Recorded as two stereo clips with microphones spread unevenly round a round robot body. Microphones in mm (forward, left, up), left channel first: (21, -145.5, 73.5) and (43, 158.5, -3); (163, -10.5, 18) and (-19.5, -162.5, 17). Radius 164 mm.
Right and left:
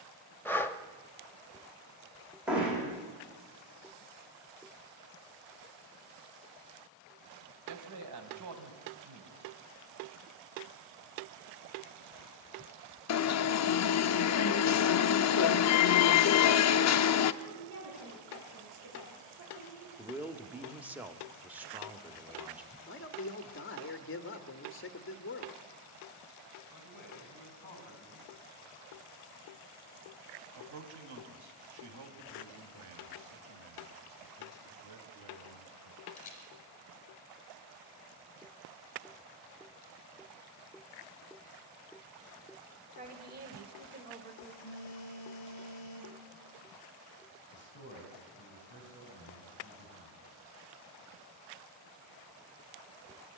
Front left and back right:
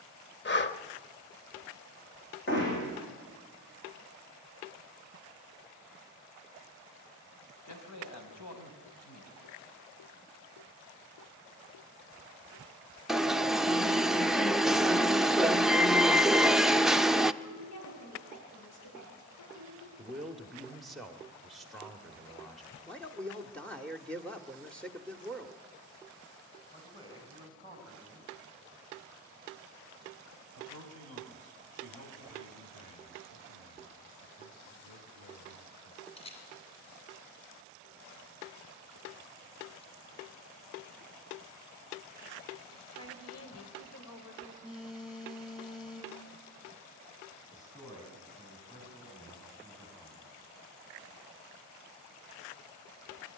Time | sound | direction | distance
0.5 | breathing | 5° right | 1.1 m
2.5 | hammering | straight ahead | 6.5 m
7.7 | a man speaking | 65° left | 3 m
13.1 | an alarm | 55° right | 0.7 m
17.4 | a woman speaking | 40° left | 7.5 m
20.0 | a man speaking | 130° left | 1.3 m
22.9 | a man speaking | 45° right | 1.2 m
26.7 | a man speaking | 30° right | 5.5 m
30.6 | a man speaking | 105° left | 2.5 m
36.2 | a camera shutter | 30° right | 4 m
43.0 | a woman speaking | 35° left | 2.5 m
44.6 | a phone buzzing | 50° right | 4 m
47.5 | a man speaking | 35° right | 6 m